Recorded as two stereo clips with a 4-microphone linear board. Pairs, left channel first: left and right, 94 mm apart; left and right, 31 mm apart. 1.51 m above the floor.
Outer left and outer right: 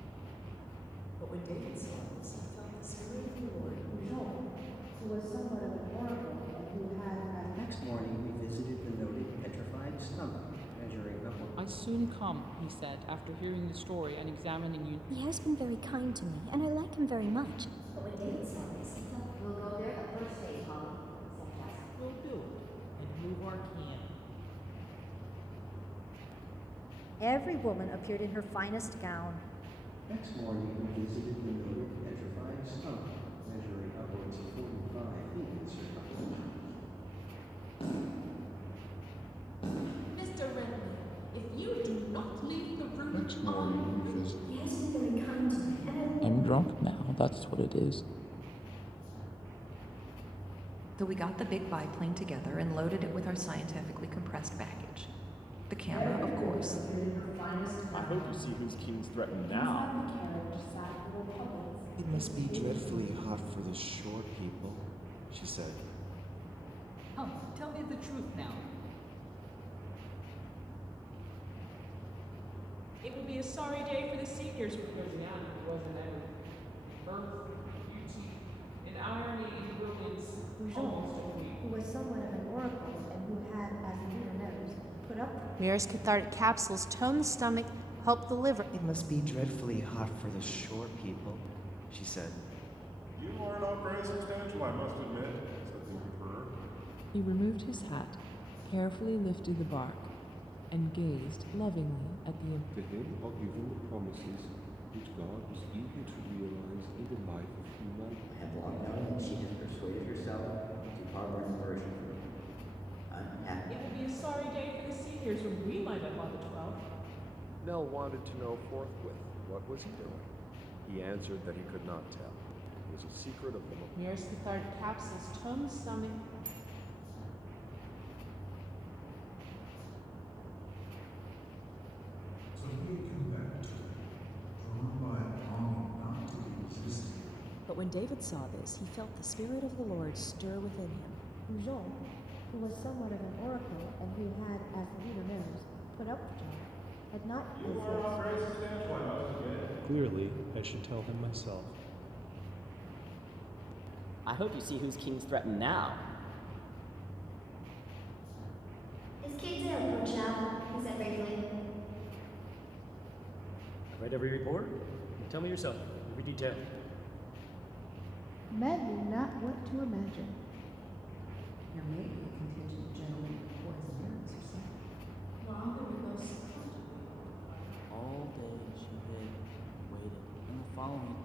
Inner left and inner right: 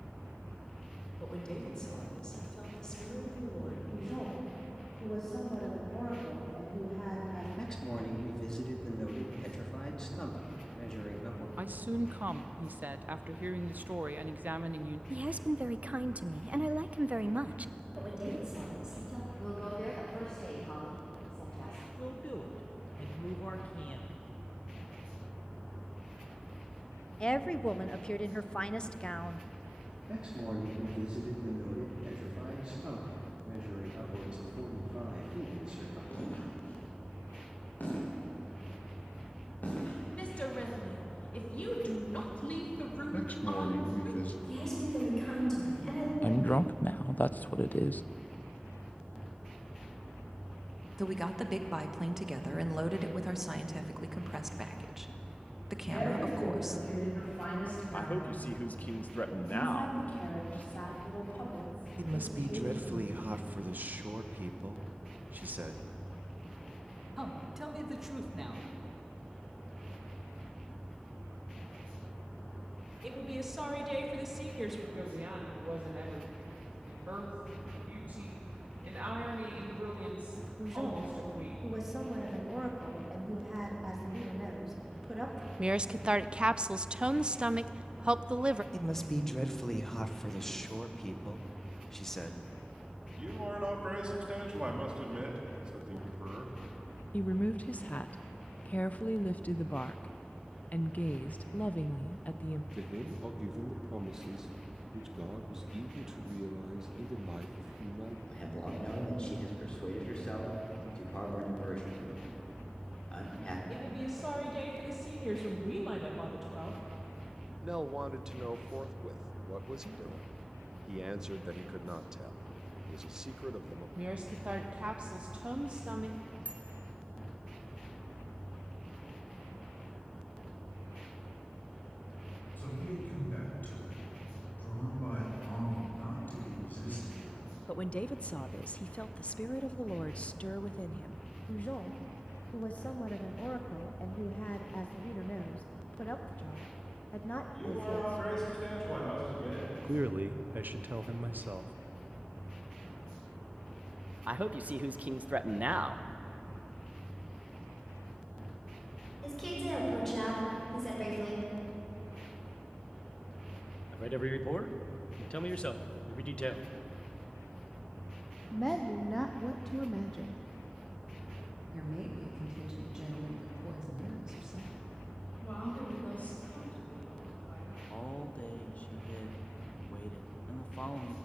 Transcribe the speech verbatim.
But when David saw this, he felt the Spirit of the Lord, Jean, who was somewhat of an oracle, and who had at next morning revisited the noted petrified stomach, measuring upward. I soon come, he said, after hearing the story and examining you. He has been very kind to me, and I like him very much. But when David saw this, he thought, we'll go there the first day, Holly, said Jasper. We'll do it, and move our camp. Every woman appeared in her finest gown. Next morning, we visited the noted petrified stomach, measuring upwards of forty-five feet in circumference. Mister Redmond, if you do not leave the room, next morning, we visited. He has been very kind to me, and I'm drunk now. That's what it is. So we got the big biplane together and loaded it with our scientifically compressed baggage. The camera, of course. I hope you see whose team's threatened now. It must be dreadfully hot for the short people, she said. Come, tell me the truth now. It will be a sorry day for the seniors because Rihanna wasn't at birth, beauty, and irony and brilliance. Jean, who was somewhat of an oracle and who had, as Leader knows, put up. Mira's cathartic capsules tone the stomach, help the liver. It must be dreadfully hot for the shore people, she said. You are not very substantial, I must admit, said the Emperor. He removed his hat, carefully lifted the bark, and gazed lovingly at the Emperor. To him are given the promises which God was eager to realize in the life of humanity. I have long known she has persuaded herself to harbor an aversion for me. Unhappy. It will be a sorry day for the seniors when we line up on the twelfth. Nell wanted to know forthwith what was he doing. He answered that he could not tell. It was a secret of the moment. Mira's cathartic capsules tone the stomach. But when David saw this, he felt the Spirit of the Lord stir within him. Jean, who was somewhat of an oracle and who had, as the reader knows, put up with John, had not. You are not very substantial, I must admit. Clearly, I should tell him myself. I hope you see whose king's threatened now. His king's ill, poor chap, he said briefly. I read every report. Tell me yourself, every detail. Imagine not what to imagine. There may be a contingent generally of poisoners or something. All day she did, waited, and the following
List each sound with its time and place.
1.2 s a woman speaking: 25° left (ahead or behind), 5 m
3.9 s a woman speaking: 15° left (ahead or behind), 3 m
7.6 s a man speaking: 20° left (ahead or behind), 2.5 m
11.6 s a woman speaking: 70° right (ahead or behind), 0.8 m
15.1 s a woman speaking: 50° right (ahead or behind), 0.7 m
17.9 s a woman speaking: 25° right (ahead or behind), 3.5 m
19.4 s a woman speaking: 30° left (ahead or behind), 2.5 m
22.0 s a man speaking: 50° left (ahead or behind), 1.2 m
27.2 s a woman speaking: 30° left (ahead or behind), 0.7 m
30.1 s a man speaking: 30° right (ahead or behind), 3 m
36.1 s footsteps: 75° left (ahead or behind), 10 m; by 40.0 s 65° left (ahead or behind), 9.5 m
40.1 s a woman speaking: 50° left (ahead or behind), 3.5 m
43.1 s a man speaking: 60° left (ahead or behind), 1.9 m
44.4 s a woman speaking: 15° left (ahead or behind), 7.5 m
46.2 s a woman speaking: 70° left (ahead or behind), 0.5 m
51.0 s a woman speaking: 10° right (ahead or behind), 1.4 m
55.9 s a woman speaking: 50° left (ahead or behind), 9.5 m
57.9 s a man speaking: 60° left (ahead or behind), 1.3 m
59.5 s a woman speaking: 65° left (ahead or behind), 4.5 m
62.0 s a man speaking: 70° right (ahead or behind), 1.3 m
67.2 s a man speaking: 10° right (ahead or behind), 2.5 m
73.0 s a woman speaking: 5° right (ahead or behind), 2.5 m
74.9 s a woman speaking: 65° right (ahead or behind), 2 m
80.6 s a woman speaking: 10° right (ahead or behind), 3 m
85.6 s a woman speaking: 35° right (ahead or behind), 0.6 m
88.7 s a man speaking: 15° left (ahead or behind), 1.5 m
93.2 s a man speaking: 35° right (ahead or behind), 3 m
97.1 s a woman speaking: 55° left (ahead or behind), 0.5 m
102.7 s a man speaking: 20° right (ahead or behind), 1.1 m
108.3 s a man speaking: 35° left (ahead or behind), 4 m
113.7 s a woman speaking: centre (ahead or behind), 1.7 m
117.6 s a man speaking: 20° right (ahead or behind), 0.8 m
124.0 s a woman speaking: 45° right (ahead or behind), 1.0 m
126.5 s a bicycle bell: 50° right (ahead or behind), 3 m
132.6 s a man speaking: 80° left, 8 m
137.7 s a woman speaking: 45° left (ahead or behind), 0.6 m
141.5 s a woman speaking: 55° left (ahead or behind), 0.9 m
147.5 s a man speaking: 20° left (ahead or behind), 4.5 m
149.8 s a man speaking: 85° right, 0.8 m
154.3 s a man speaking: 55° right (ahead or behind), 0.8 m
159.2 s a woman speaking: 10° left (ahead or behind), 7.5 m
163.9 s a man speaking: 35° left (ahead or behind), 1.2 m
168.5 s a woman speaking: 10° left (ahead or behind), 0.9 m
171.7 s a woman speaking: 25° right (ahead or behind), 1.8 m
175.4 s a woman speaking: 60° left (ahead or behind), 6.5 m
177.9 s a man speaking: 50° left (ahead or behind), 1.0 m